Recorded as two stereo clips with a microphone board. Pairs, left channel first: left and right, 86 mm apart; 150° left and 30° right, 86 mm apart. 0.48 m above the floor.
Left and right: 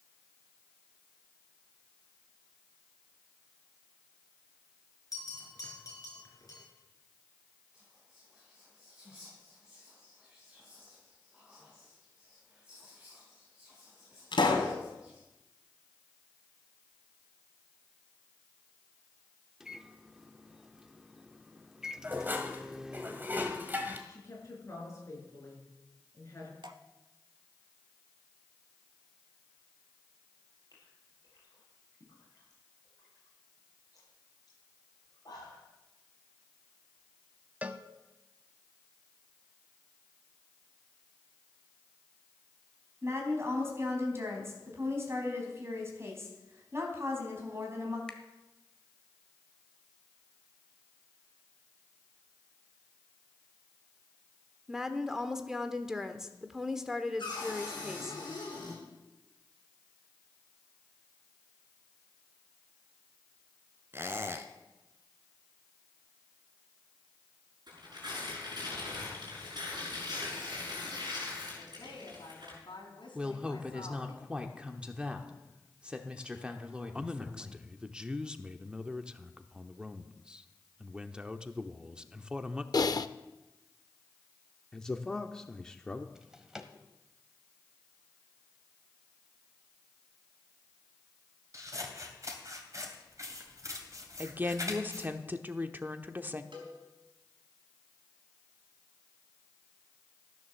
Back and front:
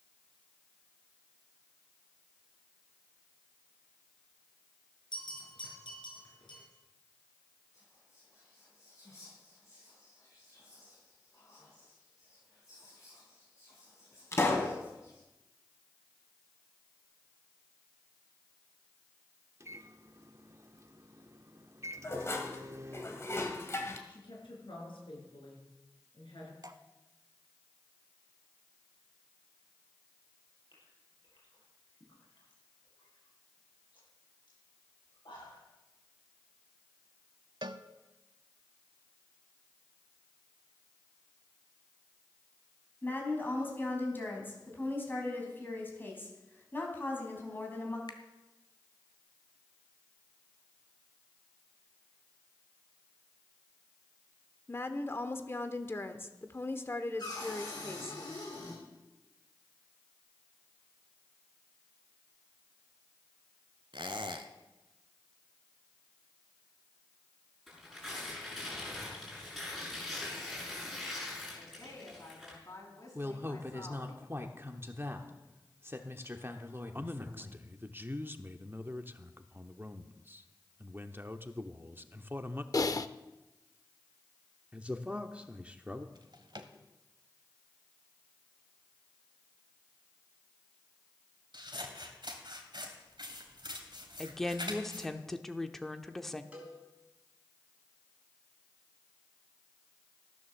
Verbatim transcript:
She kept her promise faithfully and had Maddened almost beyond endurance, the pony started at a furious pace, not pausing until more than a month. Maddened almost beyond endurance, the pony started at a furious pace. We'll hope it has not quite come to that, said Mister van der Luyden. On the firmly. Next day, the Jews made another attack upon the Romans, and went out to the walls and fought a much... As a fox, I struggle. Again he was tempted to return to the same...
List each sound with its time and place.
5.1 s a bell: 135° left, 4.5 m
7.7 s whispering: 165° right, 4 m
14.3 s a pop: 95° left, 2.5 m
19.6 s a microwave: 10° right, 0.5 m
22.0 s dishes clattering: 155° right, 1.8 m
24.1 s a woman speaking: 145° left, 6 m
26.6 s dripping: 70° right, 0.9 m
30.7 s a gasp: 135° left, 7.5 m
37.6 s a cowbell: 15° right, 0.7 m
43.0 s a woman speaking: 145° right, 4 m
48.1 s a finger snap: 170° left, 1.3 m
54.7 s a woman speaking: 170° right, 1.1 m
57.2 s a cupboard door: 120° left, 8 m
63.9 s a squeak: 30° right, 1.2 m
67.7 s tearing paper: 120° right, 7 m
71.5 s a woman speaking: 110° left, 4.5 m
73.2 s a woman speaking: 30° right, 1.1 m
77.0 s a man speaking: 30° right, 0.8 m
82.7 s typing on a keyboard: 120° left, 0.5 m
84.7 s a man speaking: 20° left, 0.8 m
86.2 s a drawer: 5° right, 1.2 m
91.5 s scissors: 45° right, 2.5 m
94.2 s a woman speaking: 130° right, 0.8 m
96.5 s a cowbell: 105° right, 4.5 m